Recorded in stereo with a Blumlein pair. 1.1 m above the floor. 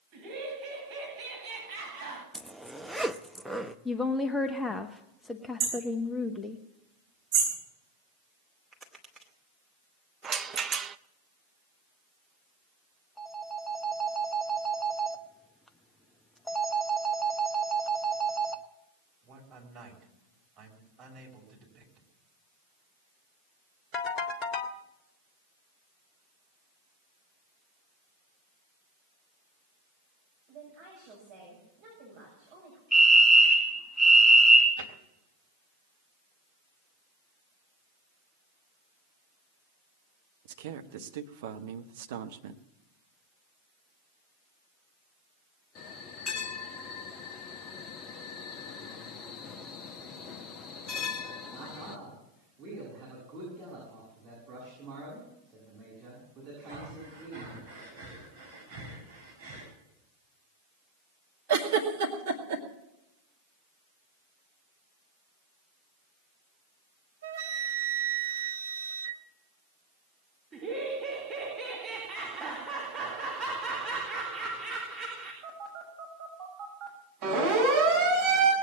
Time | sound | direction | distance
0.1 | laughter | 45° right | 8 m
2.3 | a zipper | straight ahead | 0.7 m
3.9 | a woman speaking | 10° left | 0.9 m
5.6 | hammering | 35° right | 10 m
8.7 | tapping | 10° right | 2.5 m
10.2 | a rattle | 20° right | 0.5 m
13.2 | a phone ringing | 10° left | 1.0 m
19.2 | a man speaking | 30° right | 6 m
23.9 | a ringtone | 30° left | 1.9 m
30.5 | a woman speaking | 45° right | 6.5 m
32.9 | a fire alarm | 5° right | 3.5 m
34.8 | a cupboard door | 70° right | 2 m
40.5 | a man speaking | 55° right | 0.9 m
45.8 | a bell | 30° left | 1.1 m
51.5 | a man speaking | 35° right | 8.5 m
56.7 | breathing | 65° right | 7 m
61.5 | a giggle | 60° right | 2.5 m
67.2 | a flute | 65° right | 1.1 m
70.5 | laughter | 20° right | 3.5 m
75.4 | a phone buzzing | 40° right | 8 m
77.2 | a siren | 50° right | 9.5 m